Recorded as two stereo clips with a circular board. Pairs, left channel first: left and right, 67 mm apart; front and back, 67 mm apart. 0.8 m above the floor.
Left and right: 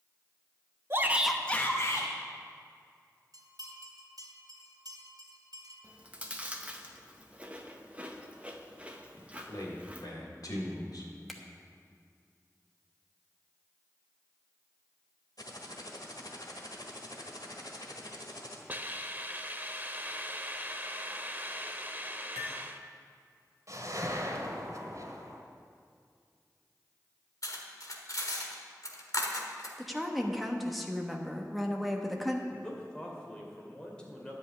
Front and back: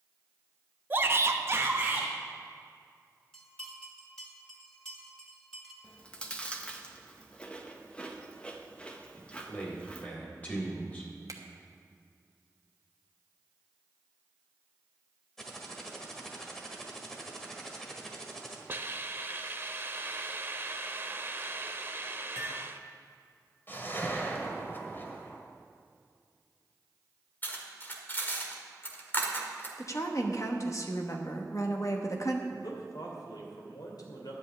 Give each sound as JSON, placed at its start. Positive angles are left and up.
{"t": 0.9, "sound": "a shout", "azimuth_deg": -130, "distance_m": 0.9}
{"t": 3.3, "sound": "a bell", "azimuth_deg": -80, "distance_m": 2.5}
{"t": 5.8, "sound": "chewing", "azimuth_deg": -50, "distance_m": 0.9}
{"t": 9.2, "sound": "a man speaking", "azimuth_deg": 70, "distance_m": 3.5}
{"t": 11.3, "sound": "a finger snap", "azimuth_deg": 180, "distance_m": 1.1}
{"t": 15.4, "sound": "typing on a keyboard", "azimuth_deg": 85, "distance_m": 1.6}
{"t": 18.7, "sound": "a hiss", "azimuth_deg": -140, "distance_m": 0.6}
{"t": 22.4, "sound": "cutlery clinking", "azimuth_deg": 50, "distance_m": 2.5}
{"t": 23.7, "sound": "a whoosh", "azimuth_deg": -55, "distance_m": 1.4}
{"t": 27.4, "sound": "cutlery clinking", "azimuth_deg": 60, "distance_m": 1.4}
{"t": 29.8, "sound": "a woman speaking", "azimuth_deg": 0, "distance_m": 1.0}
{"t": 32.5, "sound": "a man speaking", "azimuth_deg": 15, "distance_m": 2.5}